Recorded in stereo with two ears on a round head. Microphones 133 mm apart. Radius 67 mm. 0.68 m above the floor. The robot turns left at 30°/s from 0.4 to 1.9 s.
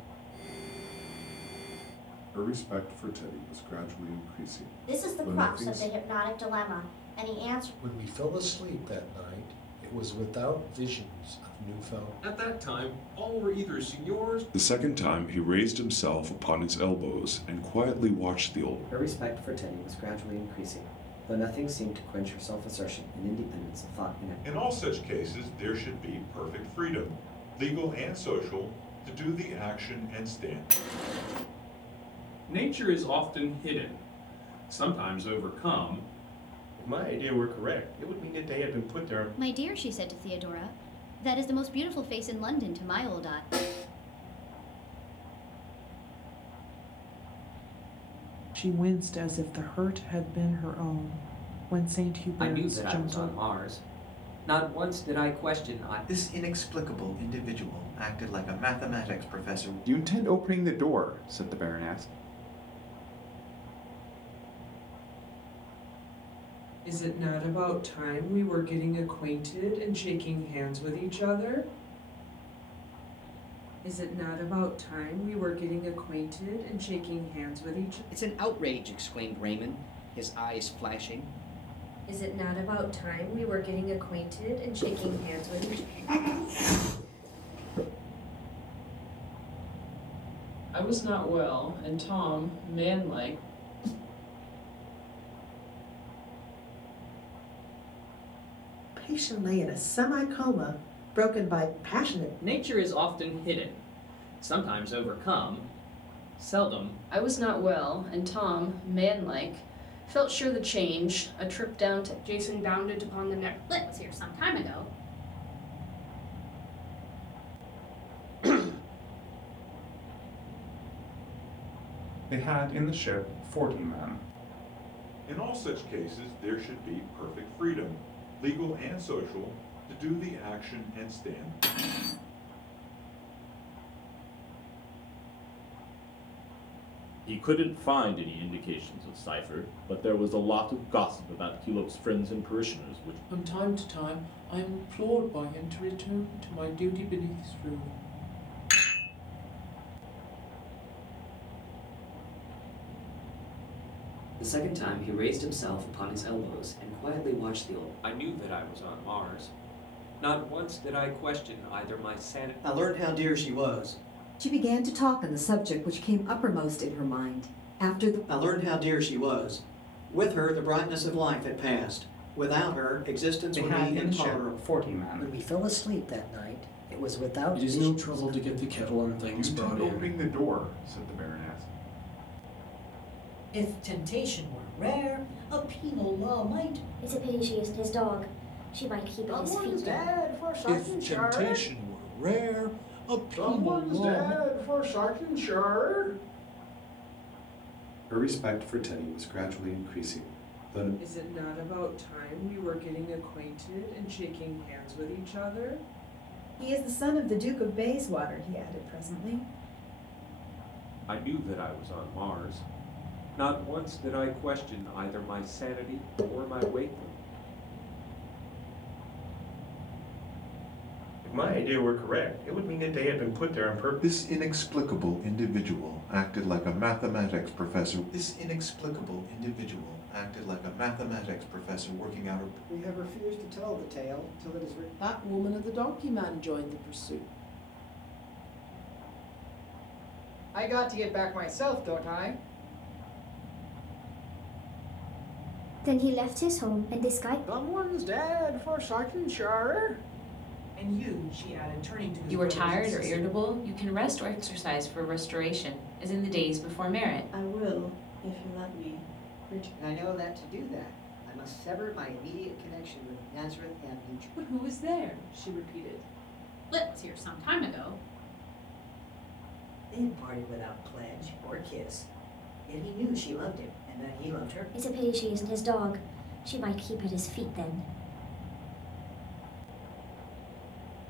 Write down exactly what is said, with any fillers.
Her respect for Teddy was gradually increasing. This is the crux of the hypnotic dilemma, and he answered. When we fell asleep that night, it was without visions of newfound. At that time, all were either signors. The second time, he raised himself upon his elbows and quietly watched the old. Her respect for Teddy was gradually increasing, though nothing seemed to quench her self-assertion and independence of thought in it. In all such cases, there should be perfect freedom, legal and social, to do the action and stand. Nature is often hidden, sometimes overcome. If my idea were correct, it would mean that they had been put there. My dear, she said to Theodora, that is the most beautiful face in London to my old eye. She winced as if the hurt had been her own when Saint Hubert I knew that I was on Mars. Not once did I question I... This inexplicable individual acted like a mathematics professor. Do you intend opening the door? Said the Baroness. Is it not about time we were getting acquainted and shaking hands with each other? Is it not about time we were getting acquainted and shaking hands with each other? It's an outrage, exclaimed Raymond, his eyes flashing. Is it not about time we were getting acquainted and shaking hands with each other? I was not well, and Tom, manlike, patient lay in a semi-coma, broken by passionate... Nature is often hidden, sometimes overcome, seldom. I was not well, and Tom, manlike, felt sure the change, a trip down to... Jason bounded upon the neck. Lit was here some time ago. They had in the ship forty men. In all such cases, there should be perfect freedom, legal and social, to do the action and stand. He couldn't find any indications of cipher, but there was a lot of gossip about Helop's friends and parishioners, which... From time to time, I am implored by him to return to my duty beneath his roof. The second time, he raised himself upon his elbows and quietly watched the old... I knew that I was on Mars. Not once did I question either my sanity... I learned how dear she was. She began to talk on the subject which came uppermost in her mind. After the... I learned how dear she was. With her, the brightness of life had passed. Without her, existence would be intolerable. Forty men. When we fell asleep that night, it was without... It is no trouble to get the kettle and things brought in. Opening the door, said the Baroness. If temptation were rare, a penal law might... It's a pity she isn't his dog. She might keep at his feet. Dead for Sergeant If temptation were rare, a penal Someone's law... dead for Sergeant Sure. Her respect for Teddy was gradually increasing. Then... Is it not about time we were getting acquainted and shaking hands with each other? He is the son of the Duke of Bayswater, he added presently. I knew that I was on Mars. Not once did I question either my sanity or my wakefulness. If my idea were correct, it would mean that they had been put there on purpose. This inexplicable individual acted like a mathematics professor. This inexplicable individual acted like a mathematics professor working out her... We have refused to tell the tale till it is written. That woman of the donkey man joined the pursuit. I got to get back myself, don't I? Then he left his home and disguised. Someone's dead for Sergeant Sure. And you, she added, turning to his... You are tired or irritable? You can rest or exercise for restoration, as in the days before merit. I will, if you let me. Richard. And I know that to do that, I must sever my immediate connection with Nazareth and New But who is there? She repeated. Lit was here some time ago. They didn't party without pledge or kiss. Yet he knew she loved him, and that he loved her. It's a pity she isn't his dog. She might keep at his feet then.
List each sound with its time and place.
2.3 s a man speaking: 15° left (ahead or behind), 2.5 m
4.9 s a woman speaking: 40° left (ahead or behind), 3 m
7.8 s a man speaking: 30° right (ahead or behind), 0.9 m
12.2 s a man speaking: 5° left (ahead or behind), 3 m
14.5 s a man speaking: 45° left (ahead or behind), 0.6 m
18.9 s a man speaking: 20° left (ahead or behind), 0.9 m
24.4 s a man speaking: 5° left (ahead or behind), 3 m
30.7 s a sliding door: 5° right (ahead or behind), 0.5 m
32.5 s a man speaking: 20° left (ahead or behind), 2 m
36.8 s a man speaking: 30° right (ahead or behind), 0.9 m
39.4 s a woman speaking: 40° left (ahead or behind), 0.6 m
43.5 s a snare drum: 60° left (ahead or behind), 1.4 m
48.5 s a woman speaking: 10° right (ahead or behind), 0.5 m
52.4 s a man speaking: 25° right (ahead or behind), 1.1 m
56.1 s a man speaking: 10° left (ahead or behind), 1.4 m
59.9 s a man speaking: 25° right (ahead or behind), 0.5 m
66.8 s a woman speaking: 40° left (ahead or behind), 3 m
73.8 s a woman speaking: 20° right (ahead or behind), 1.4 m
78.1 s a man speaking: 35° left (ahead or behind), 0.6 m
82.1 s a woman speaking: 30° left (ahead or behind), 2 m
84.8 s a hiss: 10° left (ahead or behind), 2.5 m
90.7 s a woman speaking: 35° left (ahead or behind), 3.5 m
93.8 s a snare drum: 35° left (ahead or behind), 3.5 m
99.0 s a woman speaking: 15° left (ahead or behind), 1.5 m
102.4 s a man speaking: 20° right (ahead or behind), 0.8 m
107.1 s a woman speaking: centre (ahead or behind), 1.3 m
112.2 s a woman speaking: 35° left (ahead or behind), 1.6 m
113.7 s a woman speaking: 20° left (ahead or behind), 2 m
118.4 s a cough: 30° right (ahead or behind), 0.6 m
122.3 s a man speaking: 30° right (ahead or behind), 1.0 m
125.3 s a man speaking: 15° right (ahead or behind), 1.0 m
131.6 s cutlery clinking: 35° left (ahead or behind), 2.5 m
137.3 s a man speaking: 25° left (ahead or behind), 0.6 m
143.3 s a woman speaking: 35° left (ahead or behind), 1.4 m
148.7 s a rattle: 50° left (ahead or behind), 1.6 m
154.4 s a man speaking: 30° left (ahead or behind), 2 m
158.0 s a man speaking: 40° left (ahead or behind), 1.1 m
162.6 s a man speaking: 25° right (ahead or behind), 1.6 m
164.4 s a woman speaking: 25° left (ahead or behind), 0.7 m
168.3 s a man speaking: 30° left (ahead or behind), 1.6 m
173.6 s a man speaking: 35° left (ahead or behind), 1.3 m
175.2 s a man speaking: 20° left (ahead or behind), 0.8 m
177.6 s a man speaking: 35° left (ahead or behind), 1.3 m
179.3 s a man speaking: 25° right (ahead or behind), 1.5 m
183.5 s a man speaking: 55° left (ahead or behind), 3 m
187.0 s a woman speaking: 10° left (ahead or behind), 1.6 m
189.3 s a man speaking: 15° left (ahead or behind), 2.5 m
190.7 s a man speaking: 40° right (ahead or behind), 0.6 m
193.4 s a man speaking: 25° left (ahead or behind), 2 m
198.1 s a man speaking: 5° left (ahead or behind), 1.9 m
201.0 s a woman speaking: 55° left (ahead or behind), 3 m
206.6 s a woman speaking: 5° right (ahead or behind), 1.5 m
211.1 s a man speaking: 20° left (ahead or behind), 0.7 m
216.2 s tapping: centre (ahead or behind), 2 m
221.2 s a man speaking: 15° left (ahead or behind), 2.5 m
224.0 s a man speaking: 15° right (ahead or behind), 0.6 m
228.1 s a man speaking: 40° left (ahead or behind), 1.7 m
232.7 s a man speaking: 5° left (ahead or behind), 1.5 m
235.0 s a woman speaking: 35° left (ahead or behind), 0.9 m
240.5 s a woman speaking: 15° left (ahead or behind), 2 m
245.8 s a woman speaking: 20° right (ahead or behind), 0.7 m
247.5 s a man speaking: 15° right (ahead or behind), 0.7 m
250.8 s a woman speaking: 5° left (ahead or behind), 3 m
252.3 s a woman speaking: 5° right (ahead or behind), 1.2 m
257.3 s a woman speaking: 15° left (ahead or behind), 1.3 m
259.8 s a man speaking: 35° left (ahead or behind), 3 m
264.4 s a woman speaking: 10° right (ahead or behind), 1.0 m
266.7 s a woman speaking: 40° left (ahead or behind), 2.5 m
269.9 s a man speaking: 25° left (ahead or behind), 2.5 m
274.7 s a woman speaking: centre (ahead or behind), 1.3 m